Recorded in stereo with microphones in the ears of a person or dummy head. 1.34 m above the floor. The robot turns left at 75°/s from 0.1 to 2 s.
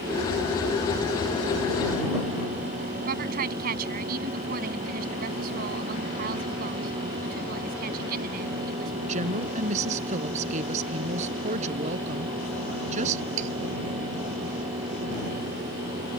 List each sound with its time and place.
3.1 s a woman speaking: 50° right (ahead or behind)
9.1 s a woman speaking: 40° right (ahead or behind)
13.4 s sawing: 40° right (ahead or behind)